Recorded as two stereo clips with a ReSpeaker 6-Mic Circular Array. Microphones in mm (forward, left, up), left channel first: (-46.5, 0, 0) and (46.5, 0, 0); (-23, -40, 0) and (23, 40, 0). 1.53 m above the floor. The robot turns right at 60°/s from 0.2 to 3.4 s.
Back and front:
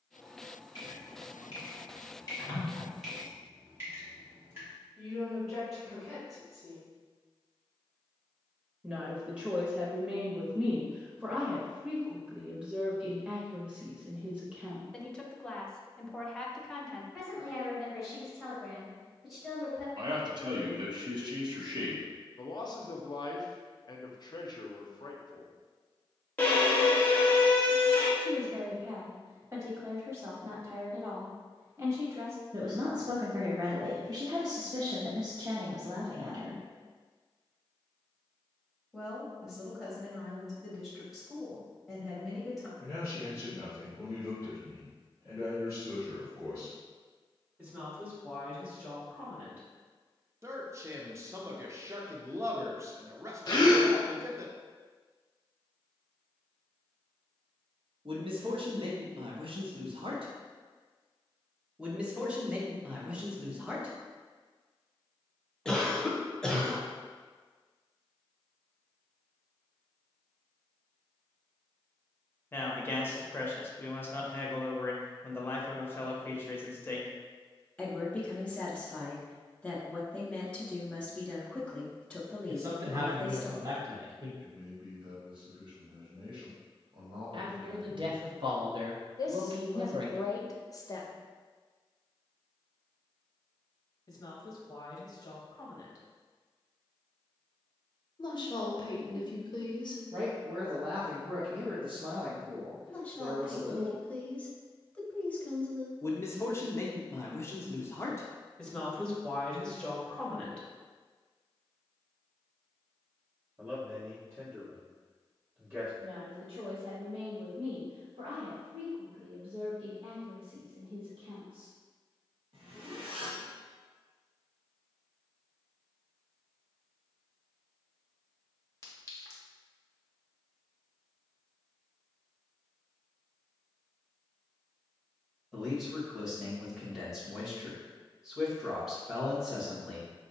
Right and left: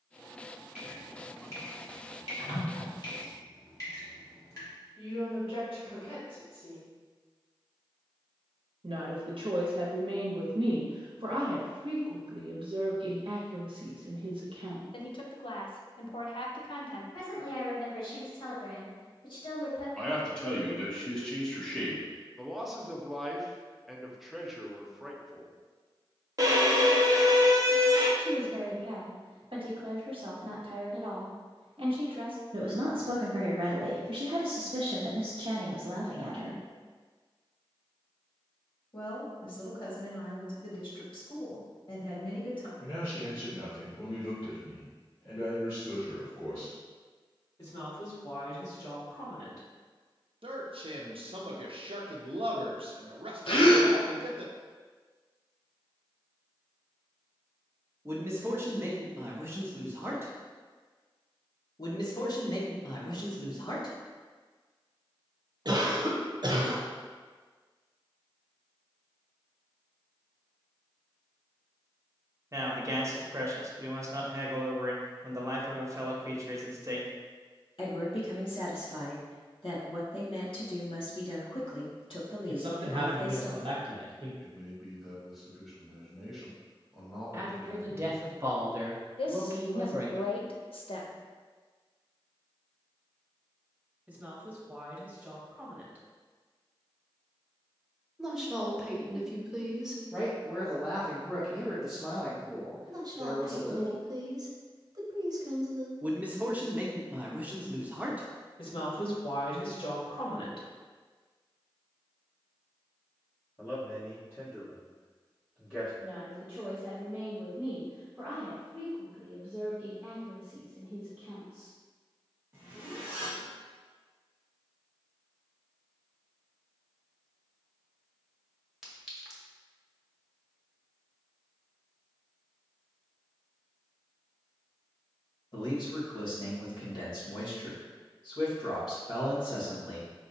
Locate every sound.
0.8 s dripping: 135° left, 1.3 m; by 4.7 s 65° right, 1.3 m
5.0 s a woman speaking: 90° right, 1.3 m
8.8 s a woman speaking: 75° left, 0.7 m
14.9 s a woman speaking: 100° right, 0.6 m
17.1 s a woman speaking: 85° right, 1.6 m
20.0 s a man speaking: 40° right, 0.9 m
22.4 s a man speaking: 150° left, 0.5 m
26.4 s a violin: 110° left, 0.6 m
28.2 s a woman speaking: 55° left, 0.9 m
32.5 s a woman speaking: 45° left, 0.6 m
38.9 s a woman speaking: 90° right, 1.5 m
42.8 s a man speaking: 65° right, 1.8 m
47.6 s a woman speaking: 75° right, 1.7 m
50.4 s a man speaking: 60° left, 0.6 m
53.5 s a gasp: 140° right, 0.6 m
58.0 s a man speaking: straight ahead, 0.8 m
61.8 s a man speaking: 80° right, 0.8 m
65.7 s a cough: 95° left, 0.7 m
72.5 s a man speaking: 115° left, 0.7 m
77.8 s a woman speaking: 100° right, 1.6 m
82.5 s a man speaking: 55° left, 1.1 m
84.4 s a man speaking: 30° right, 1.3 m
87.3 s a man speaking: 5° left, 0.7 m
89.2 s a woman speaking: 130° right, 0.5 m
94.1 s a woman speaking: 130° left, 0.8 m
98.2 s a woman speaking: 145° left, 0.7 m
100.1 s a man speaking: 30° right, 0.6 m
102.9 s a woman speaking: 105° left, 0.7 m
106.0 s a man speaking: 130° left, 0.6 m
108.6 s a woman speaking: 100° right, 0.9 m
113.6 s a man speaking: 55° right, 1.1 m
116.0 s a woman speaking: 20° right, 0.9 m
122.5 s a zipper: 10° right, 1.0 m
128.8 s a clink: 145° left, 0.8 m
135.5 s a man speaking: 85° right, 1.4 m